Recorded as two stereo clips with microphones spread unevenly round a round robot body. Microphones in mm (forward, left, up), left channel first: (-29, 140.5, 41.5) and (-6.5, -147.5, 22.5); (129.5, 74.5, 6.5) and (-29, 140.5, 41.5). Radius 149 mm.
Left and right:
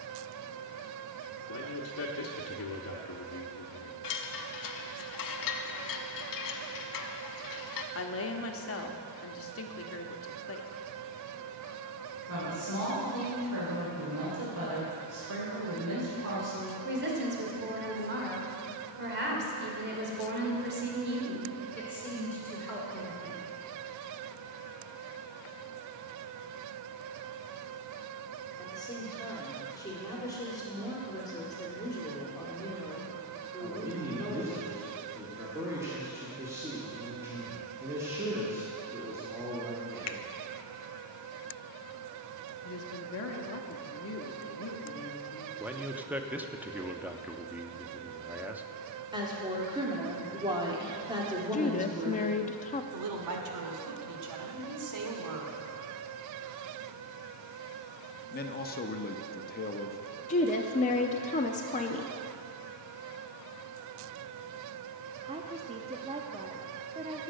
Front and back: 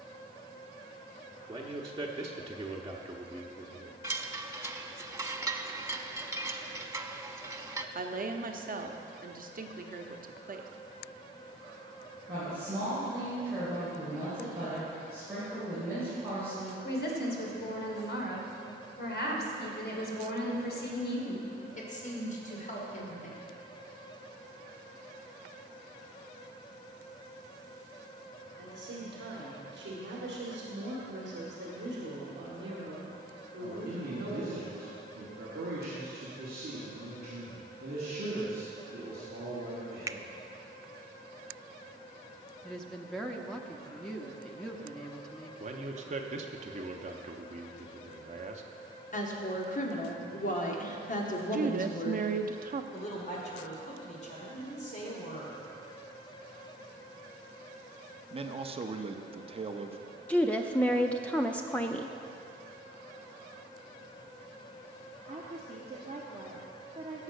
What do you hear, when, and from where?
1.5 s a man speaking: 85° left, 1.2 m
4.0 s a chime: 90° left, 0.9 m
8.0 s a woman speaking: 125° left, 1.1 m
12.3 s a woman speaking: 120° right, 2.5 m
16.8 s a woman speaking: 35° right, 2 m
21.8 s a woman speaking: 10° left, 2.5 m
28.6 s a woman speaking: 175° left, 1.9 m
33.6 s a man speaking: 165° right, 1.6 m
40.1 s a finger snap: 80° left, 0.6 m
42.6 s a woman speaking: 55° left, 1.1 m
45.6 s a man speaking: 160° right, 0.7 m
49.1 s a woman speaking: 15° right, 1.7 m
51.5 s a woman speaking: 150° left, 0.6 m
52.9 s a woman speaking: 75° right, 1.6 m
58.3 s a man speaking: 115° left, 0.8 m
60.3 s a woman speaking: 40° left, 0.6 m
65.3 s a woman speaking: 145° right, 0.7 m